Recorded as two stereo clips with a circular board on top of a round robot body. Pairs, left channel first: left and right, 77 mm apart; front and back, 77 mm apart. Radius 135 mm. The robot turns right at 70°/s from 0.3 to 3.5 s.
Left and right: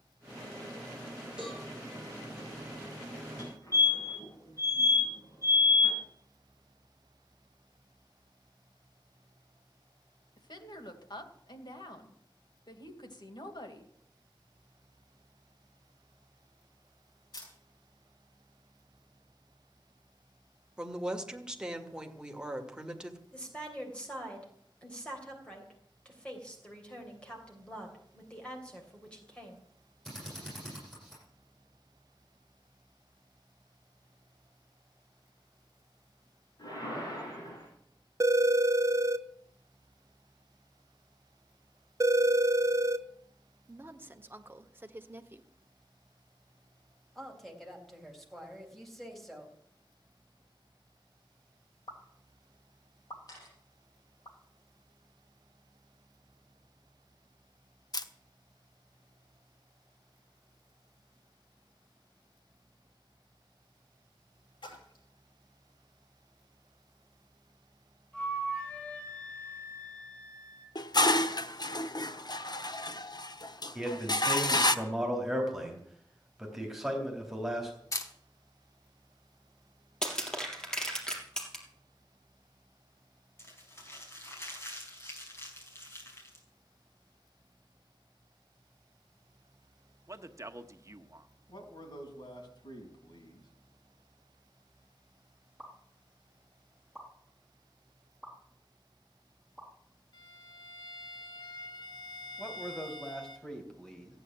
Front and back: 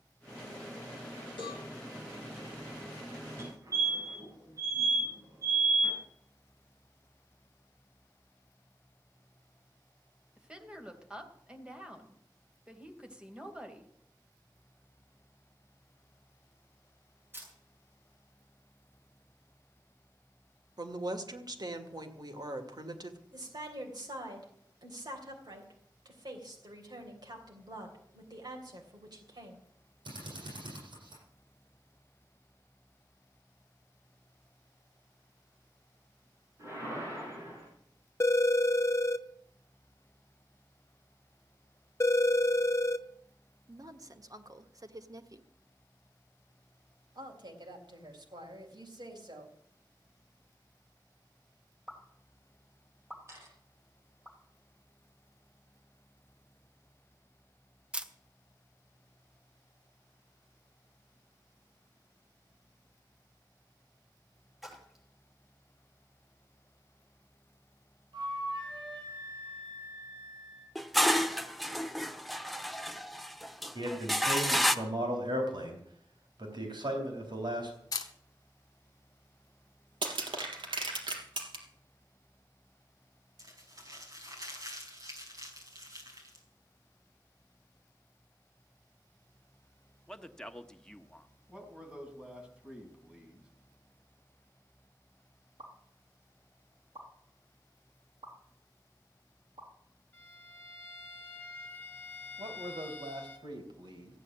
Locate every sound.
1.4 s a cowbell: 10° right, 9.5 m; by 1.6 s 10° left, 9.5 m
3.4 s a fire alarm: 130° left, 8 m; by 6.0 s 135° left, 8 m
10.4 s a woman speaking: 105° left, 2.5 m
17.3 s a camera shutter: 120° left, 8 m
20.8 s a woman speaking: 170° right, 2.5 m
23.3 s a woman speaking: 165° left, 3 m
30.1 s a drill: 175° left, 10 m
36.6 s a whoosh: 130° left, 6.5 m
38.2 s a phone ringing: 50° right, 0.8 m
43.7 s a woman speaking: 150° right, 1.5 m
47.1 s a woman speaking: straight behind, 4 m
51.9 s a pop: 100° left, 3.5 m
53.3 s a camera shutter: 130° left, 6.5 m
57.9 s a camera shutter: 105° left, 1.4 m
64.6 s a splash: 95° left, 3 m
68.1 s a flute: 165° left, 6 m
70.8 s dishes clattering: 90° left, 1.0 m
73.8 s a man speaking: 175° right, 3.5 m
77.9 s a camera shutter: 45° left, 1.2 m
80.0 s crushing: 170° left, 3 m
83.4 s crumpling: 145° left, 5 m
90.1 s a man speaking: 75° right, 1.5 m
91.5 s a man speaking: 105° left, 4 m
95.6 s a pop: 175° right, 3 m
100.1 s a violin: 75° left, 2 m
102.4 s a man speaking: 170° left, 3 m